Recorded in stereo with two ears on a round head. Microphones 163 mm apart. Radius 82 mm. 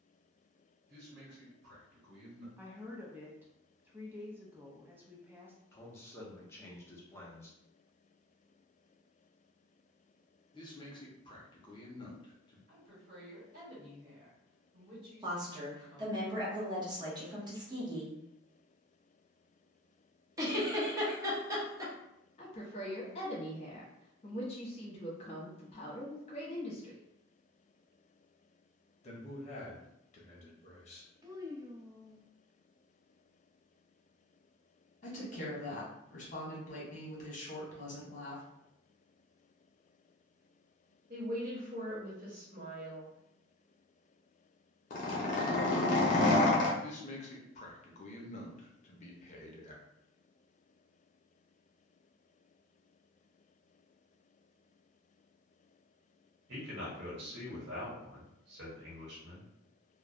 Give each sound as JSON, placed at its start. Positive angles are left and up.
{"t": 0.9, "sound": "a man speaking", "side_deg": -65, "distance_m": 1.5}
{"t": 2.6, "sound": "a woman speaking", "side_deg": -10, "distance_m": 0.7}
{"t": 5.7, "sound": "a man speaking", "side_deg": 15, "distance_m": 0.7}
{"t": 10.5, "sound": "a man speaking", "side_deg": 25, "distance_m": 0.6}
{"t": 12.7, "sound": "a woman speaking", "side_deg": -55, "distance_m": 1.5}
{"t": 15.2, "sound": "a woman speaking", "side_deg": -25, "distance_m": 0.8}
{"t": 20.4, "sound": "a giggle", "side_deg": -20, "distance_m": 0.8}
{"t": 22.4, "sound": "a woman speaking", "side_deg": 30, "distance_m": 1.0}
{"t": 29.0, "sound": "a man speaking", "side_deg": 35, "distance_m": 0.7}
{"t": 31.2, "sound": "a child speaking", "side_deg": -20, "distance_m": 0.5}
{"t": 35.0, "sound": "a woman speaking", "side_deg": 40, "distance_m": 1.0}
{"t": 41.1, "sound": "a woman speaking", "side_deg": -50, "distance_m": 1.2}
{"t": 44.9, "sound": "a zipper", "side_deg": 45, "distance_m": 0.8}
{"t": 46.8, "sound": "a man speaking", "side_deg": 35, "distance_m": 0.6}
{"t": 56.5, "sound": "a man speaking", "side_deg": -65, "distance_m": 1.4}